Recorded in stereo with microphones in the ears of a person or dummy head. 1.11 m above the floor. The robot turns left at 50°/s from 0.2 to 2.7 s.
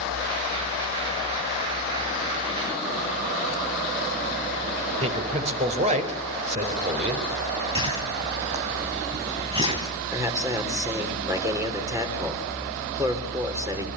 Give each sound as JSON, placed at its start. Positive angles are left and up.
{"t": 5.0, "sound": "a man speaking", "side_deg": -35, "distance_m": 5.0}
{"t": 7.8, "sound": "a whoosh", "side_deg": -30, "distance_m": 3.5}
{"t": 10.1, "sound": "a man speaking", "side_deg": -15, "distance_m": 4.0}